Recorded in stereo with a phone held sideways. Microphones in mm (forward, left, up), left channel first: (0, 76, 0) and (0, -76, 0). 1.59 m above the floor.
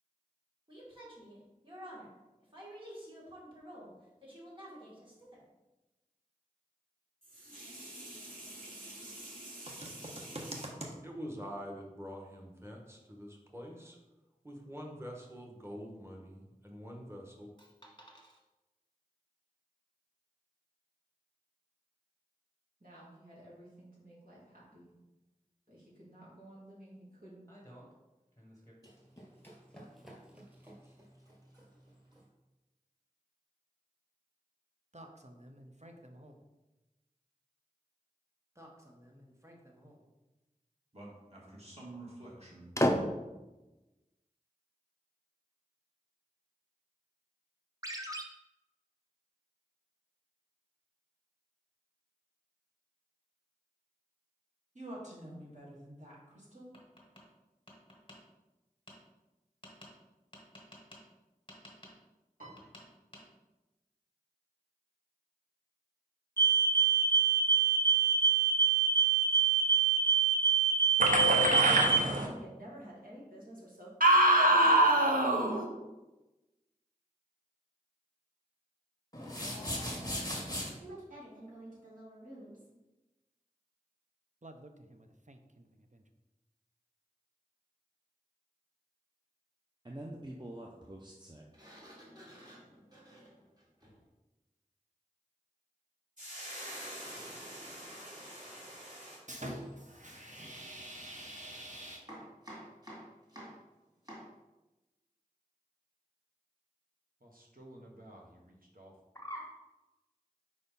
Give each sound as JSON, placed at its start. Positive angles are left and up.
{"t": 0.7, "sound": "a woman speaking", "side_deg": -35, "distance_m": 2.0}
{"t": 7.2, "sound": "a running tap", "side_deg": -70, "distance_m": 2.0}
{"t": 9.7, "sound": "typing on a keyboard", "side_deg": -45, "distance_m": 0.8}
{"t": 11.0, "sound": "a man speaking", "side_deg": -20, "distance_m": 1.0}
{"t": 17.6, "sound": "a dropped coin", "side_deg": 30, "distance_m": 1.0}
{"t": 22.8, "sound": "a woman speaking", "side_deg": -85, "distance_m": 2.5}
{"t": 27.5, "sound": "a man speaking", "side_deg": 20, "distance_m": 1.5}
{"t": 28.8, "sound": "running footsteps", "side_deg": 25, "distance_m": 1.8}
{"t": 34.9, "sound": "a man speaking", "side_deg": -50, "distance_m": 0.7}
{"t": 38.5, "sound": "a man speaking", "side_deg": -20, "distance_m": 1.1}
{"t": 40.9, "sound": "a man speaking", "side_deg": -45, "distance_m": 1.9}
{"t": 42.8, "sound": "a door slam", "side_deg": 20, "distance_m": 0.5}
{"t": 47.8, "sound": "a ringtone", "side_deg": -25, "distance_m": 0.6}
{"t": 54.8, "sound": "a woman speaking", "side_deg": -55, "distance_m": 1.6}
{"t": 56.7, "sound": "tapping", "side_deg": 35, "distance_m": 1.5}
{"t": 62.4, "sound": "a piano", "side_deg": -85, "distance_m": 3.5}
{"t": 66.4, "sound": "a fire alarm", "side_deg": 20, "distance_m": 0.6}
{"t": 71.0, "sound": "a splash", "side_deg": -70, "distance_m": 0.8}
{"t": 72.4, "sound": "a woman speaking", "side_deg": -85, "distance_m": 1.8}
{"t": 74.0, "sound": "a scream", "side_deg": -80, "distance_m": 1.0}
{"t": 79.1, "sound": "a whoosh", "side_deg": 25, "distance_m": 1.5}
{"t": 80.8, "sound": "a woman speaking", "side_deg": -65, "distance_m": 2.5}
{"t": 84.4, "sound": "a man speaking", "side_deg": -60, "distance_m": 0.5}
{"t": 89.8, "sound": "a man speaking", "side_deg": -30, "distance_m": 0.6}
{"t": 91.5, "sound": "a sliding door", "side_deg": -30, "distance_m": 1.4}
{"t": 96.2, "sound": "frying", "side_deg": -65, "distance_m": 2.5}
{"t": 99.3, "sound": "sawing", "side_deg": -60, "distance_m": 0.9}
{"t": 102.1, "sound": "chopping", "side_deg": -30, "distance_m": 2.0}
{"t": 107.2, "sound": "a man speaking", "side_deg": -85, "distance_m": 1.2}
{"t": 109.2, "sound": "a bird", "side_deg": 15, "distance_m": 1.2}